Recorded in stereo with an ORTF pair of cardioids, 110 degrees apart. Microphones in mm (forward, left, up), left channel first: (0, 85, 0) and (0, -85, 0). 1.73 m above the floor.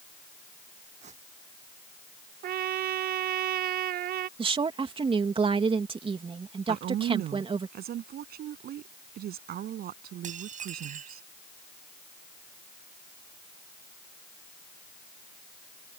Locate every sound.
1.0 s tearing paper: 40° right
2.4 s a trumpet: 70° right
4.4 s a woman speaking: 30° right
6.7 s a woman speaking: 65° right
10.2 s dishes clattering: 50° right